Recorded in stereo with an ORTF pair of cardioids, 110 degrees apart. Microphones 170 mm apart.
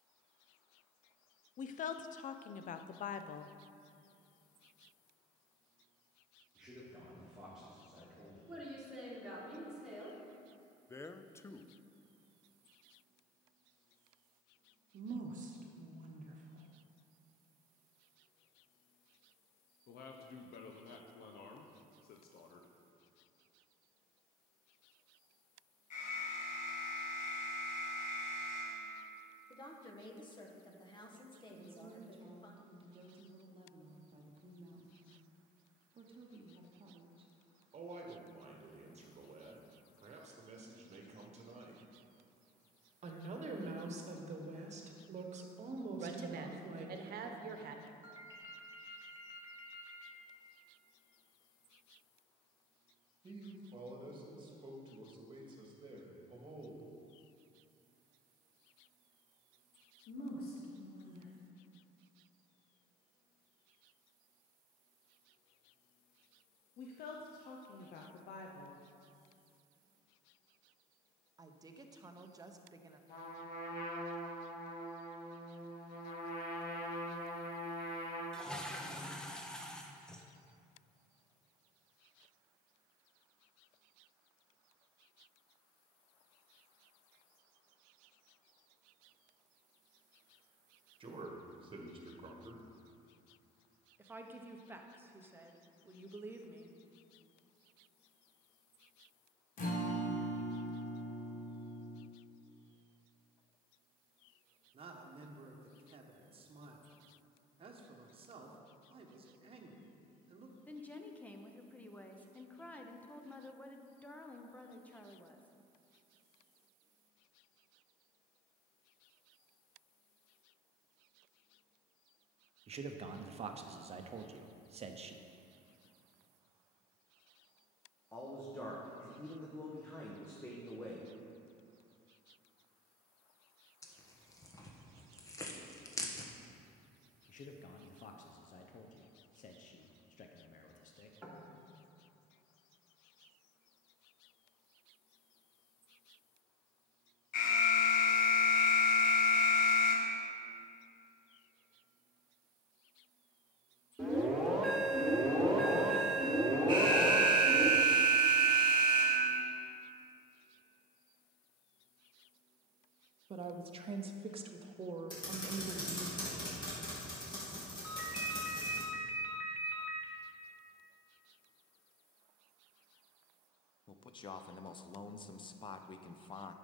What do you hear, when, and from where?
1.6 s a woman speaking: 50° left, 0.6 m
6.5 s a man speaking: 5° right, 2.5 m
8.5 s a woman speaking: 5° right, 2.5 m
10.9 s a man speaking: 15° left, 0.5 m
14.9 s a woman speaking: 50° right, 1.0 m
19.9 s a man speaking: 70° left, 0.8 m
25.9 s an alarm: 50° left, 1.9 m
29.5 s a woman speaking: 25° left, 1.4 m
31.5 s a woman speaking: 30° right, 1.1 m
37.7 s a man speaking: 40° right, 1.3 m
43.0 s a woman speaking: 45° right, 1.3 m
46.0 s a woman speaking: 65° right, 1.0 m
48.0 s a ringtone: 15° right, 1.9 m
53.2 s a man speaking: 30° right, 1.9 m
60.1 s a woman speaking: 65° left, 3 m
66.8 s a woman speaking: 65° left, 0.8 m
71.4 s a woman speaking: 20° right, 0.8 m
73.1 s a trumpet: 65° left, 2.0 m
78.3 s a toilet flushing: 5° left, 0.8 m
91.0 s a man speaking: 30° right, 1.7 m
94.0 s a woman speaking: 15° right, 1.0 m
99.6 s a guitar: 50° left, 1.8 m
104.7 s a man speaking: 35° right, 1.3 m
110.7 s a woman speaking: 10° left, 0.9 m
122.7 s a man speaking: 40° right, 0.9 m
128.1 s a man speaking: 15° left, 1.3 m
133.8 s tearing paper: 20° left, 1.2 m
137.3 s a man speaking: 50° left, 0.8 m
141.2 s knocking: 5° right, 2.5 m
147.3 s an alarm: 55° left, 0.9 m
154.0 s an alarm: straight ahead, 3.5 m
156.7 s an alarm: 30° right, 1.8 m
163.3 s a woman speaking: 35° right, 0.8 m
165.1 s typing on a keyboard: 25° left, 2.5 m
167.8 s a ringtone: 10° right, 1.7 m
173.9 s a man speaking: 30° left, 0.7 m